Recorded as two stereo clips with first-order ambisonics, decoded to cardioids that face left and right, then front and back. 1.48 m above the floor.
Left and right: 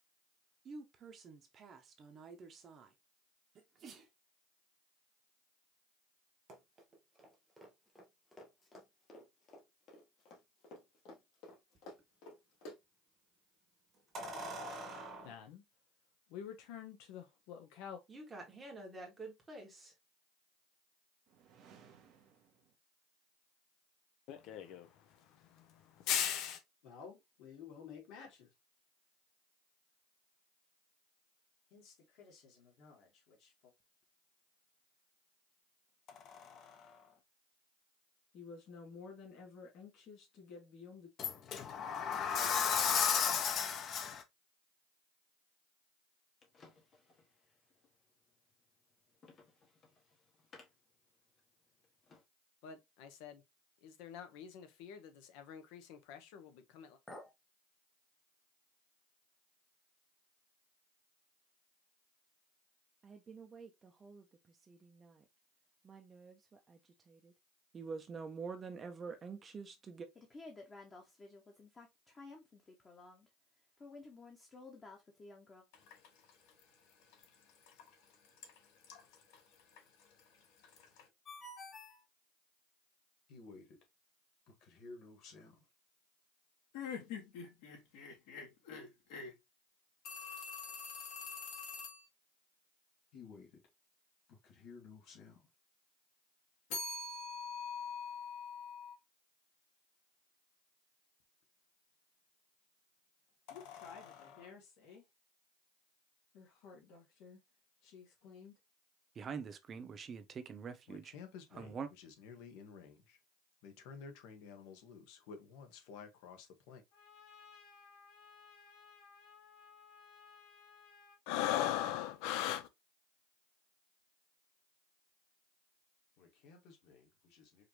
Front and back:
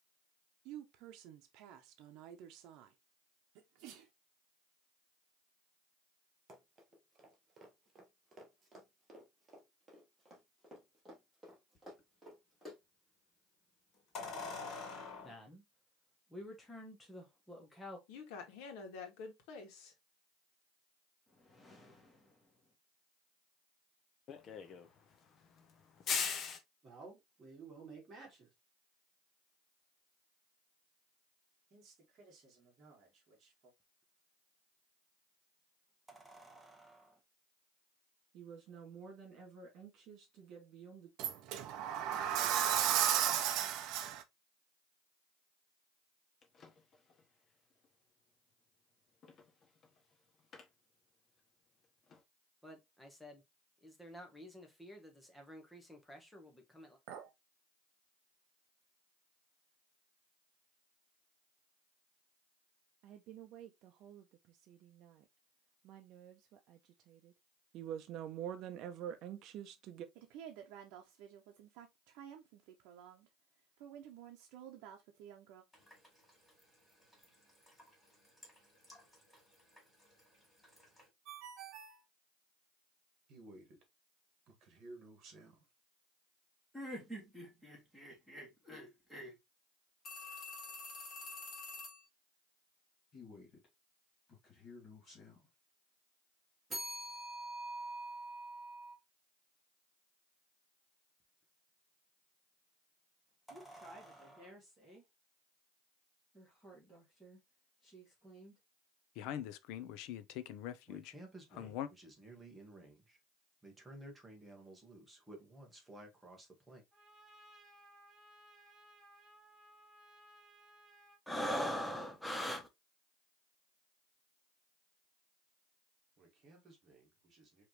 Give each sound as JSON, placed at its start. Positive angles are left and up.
{"t": 0.7, "sound": "a woman speaking", "azimuth_deg": -150, "distance_m": 0.7}
{"t": 3.5, "sound": "a sneeze", "azimuth_deg": -155, "distance_m": 0.7}
{"t": 6.5, "sound": "running footsteps", "azimuth_deg": -135, "distance_m": 1.7}
{"t": 11.8, "sound": "a squeak", "azimuth_deg": -35, "distance_m": 2.0}
{"t": 15.2, "sound": "a man speaking", "azimuth_deg": 85, "distance_m": 0.9}
{"t": 18.1, "sound": "a woman speaking", "azimuth_deg": -10, "distance_m": 1.6}
{"t": 21.3, "sound": "a whoosh", "azimuth_deg": -70, "distance_m": 1.1}
{"t": 24.3, "sound": "a rattle", "azimuth_deg": 55, "distance_m": 0.7}
{"t": 26.8, "sound": "a man speaking", "azimuth_deg": 115, "distance_m": 2.5}
{"t": 31.7, "sound": "a man speaking", "azimuth_deg": 120, "distance_m": 1.8}
{"t": 33.8, "sound": "a squeak", "azimuth_deg": 100, "distance_m": 0.7}
{"t": 38.3, "sound": "a woman speaking", "azimuth_deg": 140, "distance_m": 2.0}
{"t": 41.2, "sound": "a sliding door", "azimuth_deg": 145, "distance_m": 0.6}
{"t": 46.4, "sound": "a drawer", "azimuth_deg": 40, "distance_m": 1.1}
{"t": 52.6, "sound": "a man speaking", "azimuth_deg": 85, "distance_m": 1.0}
{"t": 57.1, "sound": "a clink", "azimuth_deg": 175, "distance_m": 1.1}
{"t": 63.0, "sound": "a woman speaking", "azimuth_deg": -155, "distance_m": 0.5}
{"t": 67.7, "sound": "a woman speaking", "azimuth_deg": -155, "distance_m": 0.6}
{"t": 70.2, "sound": "a woman speaking", "azimuth_deg": 160, "distance_m": 0.8}
{"t": 75.7, "sound": "a running tap", "azimuth_deg": 85, "distance_m": 3.5}
{"t": 81.2, "sound": "a ringtone", "azimuth_deg": 150, "distance_m": 1.5}
{"t": 83.3, "sound": "a man speaking", "azimuth_deg": 130, "distance_m": 2.0}
{"t": 86.7, "sound": "laughter", "azimuth_deg": 90, "distance_m": 2.0}
{"t": 90.0, "sound": "a phone ringing", "azimuth_deg": 65, "distance_m": 1.5}
{"t": 93.1, "sound": "a man speaking", "azimuth_deg": 60, "distance_m": 2.0}
{"t": 96.7, "sound": "a bell", "azimuth_deg": 100, "distance_m": 2.5}
{"t": 101.2, "sound": "a squeak", "azimuth_deg": 85, "distance_m": 1.0}
{"t": 103.5, "sound": "a woman speaking", "azimuth_deg": 100, "distance_m": 1.8}
{"t": 106.3, "sound": "a woman speaking", "azimuth_deg": 85, "distance_m": 1.9}
{"t": 109.2, "sound": "a man speaking", "azimuth_deg": -25, "distance_m": 0.6}
{"t": 110.9, "sound": "a man speaking", "azimuth_deg": 100, "distance_m": 1.3}
{"t": 116.9, "sound": "a trumpet", "azimuth_deg": 110, "distance_m": 2.0}
{"t": 121.3, "sound": "breathing", "azimuth_deg": 85, "distance_m": 0.5}
{"t": 126.2, "sound": "a man speaking", "azimuth_deg": 120, "distance_m": 2.0}